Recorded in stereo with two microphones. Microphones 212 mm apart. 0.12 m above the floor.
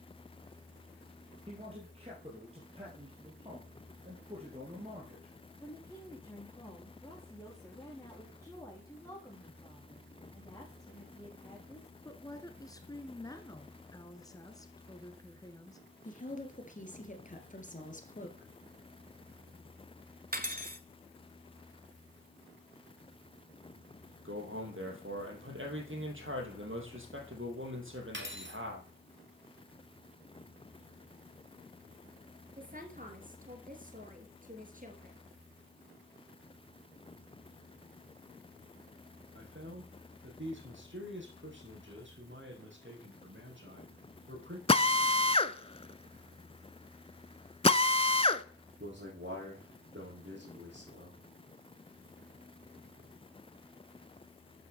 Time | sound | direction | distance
1.5 | a man speaking | 25° right (ahead or behind) | 2.5 m
5.6 | a woman speaking | 10° left (ahead or behind) | 5 m
12.0 | a woman speaking | 15° left (ahead or behind) | 1.1 m
16.1 | a woman speaking | 35° left (ahead or behind) | 2.5 m
20.3 | cutlery clinking | 45° right (ahead or behind) | 0.9 m
24.2 | a man speaking | 70° right (ahead or behind) | 3 m
28.1 | cutlery clinking | 60° right (ahead or behind) | 1.6 m
32.6 | a woman speaking | 40° right (ahead or behind) | 2.5 m
39.4 | a man speaking | 60° right (ahead or behind) | 4 m
44.7 | a drill | 25° left (ahead or behind) | 0.5 m
48.8 | a man speaking | 55° right (ahead or behind) | 4 m